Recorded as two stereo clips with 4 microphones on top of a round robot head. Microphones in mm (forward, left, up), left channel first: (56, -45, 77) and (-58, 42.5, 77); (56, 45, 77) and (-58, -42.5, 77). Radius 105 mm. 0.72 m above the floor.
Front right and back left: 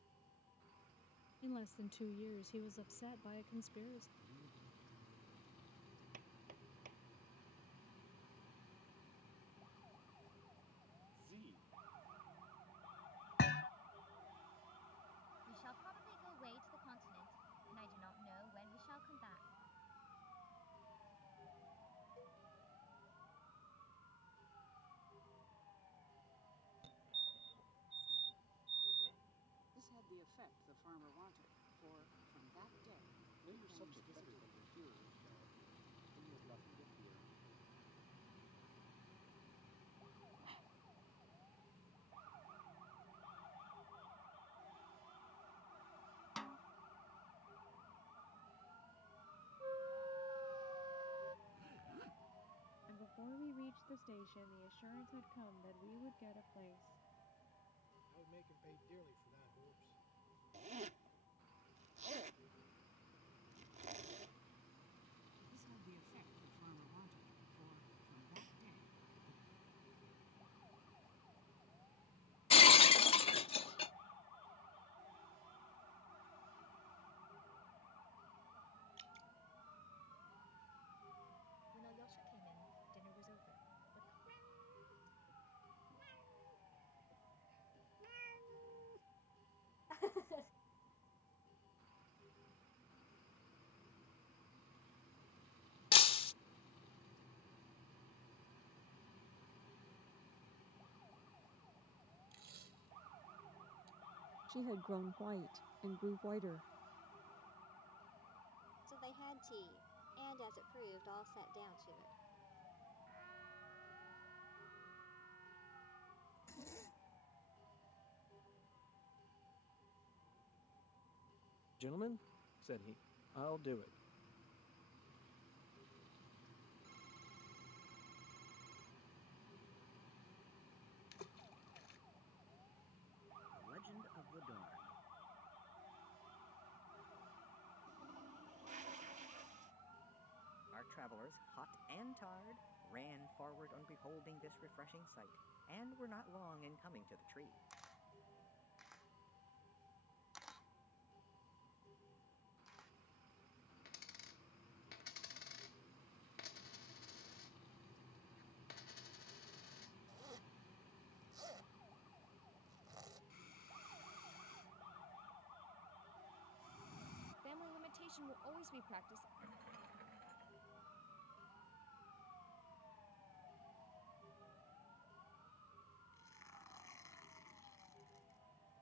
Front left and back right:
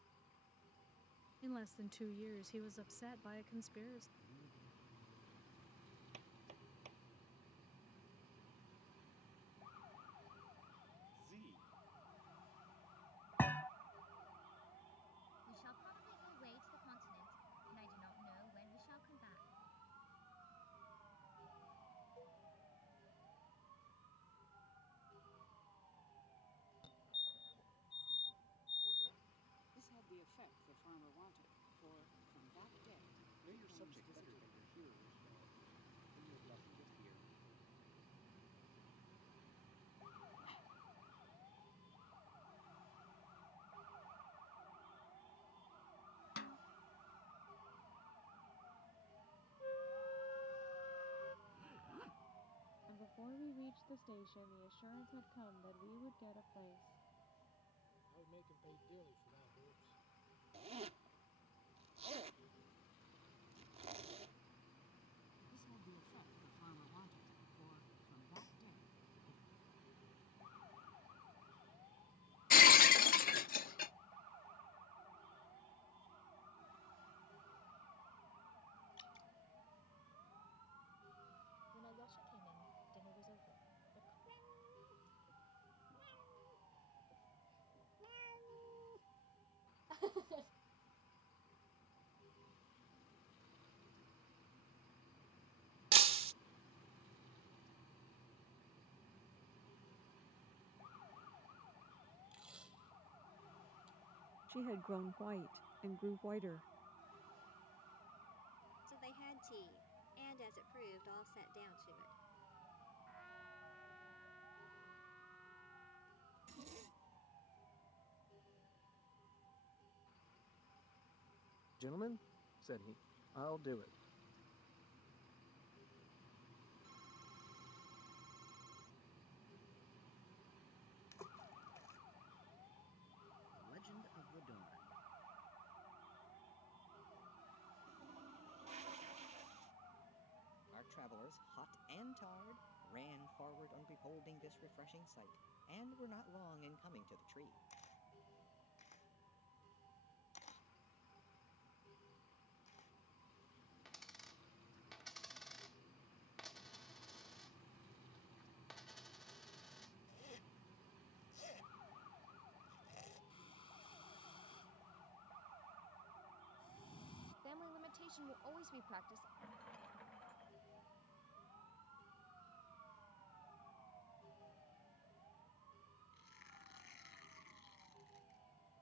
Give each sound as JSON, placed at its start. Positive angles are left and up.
{"t": 1.4, "sound": "a woman speaking", "azimuth_deg": -55}
{"t": 4.2, "sound": "a man speaking", "azimuth_deg": 90}
{"t": 6.1, "sound": "knocking", "azimuth_deg": 175}
{"t": 11.1, "sound": "a man speaking", "azimuth_deg": -175}
{"t": 13.4, "sound": "a thud", "azimuth_deg": -40}
{"t": 15.5, "sound": "a woman speaking", "azimuth_deg": 45}
{"t": 22.2, "sound": "a cowbell", "azimuth_deg": -10}
{"t": 26.8, "sound": "a fire alarm", "azimuth_deg": 95}
{"t": 29.8, "sound": "a woman speaking", "azimuth_deg": 85}
{"t": 33.4, "sound": "a man speaking", "azimuth_deg": -165}
{"t": 40.4, "sound": "a whoosh", "azimuth_deg": 90}
{"t": 46.4, "sound": "a snare drum", "azimuth_deg": 50}
{"t": 49.6, "sound": "a flute", "azimuth_deg": 80}
{"t": 51.5, "sound": "a zipper", "azimuth_deg": 135}
{"t": 52.9, "sound": "a woman speaking", "azimuth_deg": -15}
{"t": 58.1, "sound": "a man speaking", "azimuth_deg": -15}
{"t": 60.5, "sound": "a zipper", "azimuth_deg": 175}
{"t": 65.5, "sound": "a woman speaking", "azimuth_deg": 100}
{"t": 68.4, "sound": "a snare drum", "azimuth_deg": 105}
{"t": 72.5, "sound": "breaking glass", "azimuth_deg": 15}
{"t": 79.0, "sound": "dripping", "azimuth_deg": 95}
{"t": 81.7, "sound": "a woman speaking", "azimuth_deg": -20}
{"t": 84.3, "sound": "a cat meowing", "azimuth_deg": 160}
{"t": 89.9, "sound": "laughter", "azimuth_deg": -100}
{"t": 95.9, "sound": "breaking glass", "azimuth_deg": -90}
{"t": 102.3, "sound": "tape being pulled", "azimuth_deg": 135}
{"t": 104.5, "sound": "a woman speaking", "azimuth_deg": 160}
{"t": 108.9, "sound": "a woman speaking", "azimuth_deg": 25}
{"t": 113.1, "sound": "a trumpet", "azimuth_deg": 125}
{"t": 116.4, "sound": "a zipper", "azimuth_deg": -110}
{"t": 121.8, "sound": "a man speaking", "azimuth_deg": -10}
{"t": 126.8, "sound": "a phone ringing", "azimuth_deg": 150}
{"t": 131.1, "sound": "a splash", "azimuth_deg": -35}
{"t": 133.5, "sound": "a man speaking", "azimuth_deg": 65}
{"t": 137.9, "sound": "a toilet flushing", "azimuth_deg": 175}
{"t": 140.7, "sound": "a man speaking", "azimuth_deg": 35}
{"t": 147.7, "sound": "a camera shutter", "azimuth_deg": 55}
{"t": 153.8, "sound": "a dropped coin", "azimuth_deg": -50}
{"t": 160.1, "sound": "a zipper", "azimuth_deg": 75}
{"t": 163.3, "sound": "breathing", "azimuth_deg": -20}
{"t": 167.4, "sound": "a woman speaking", "azimuth_deg": 170}
{"t": 169.4, "sound": "a rattle", "azimuth_deg": 120}
{"t": 176.1, "sound": "tearing paper", "azimuth_deg": 35}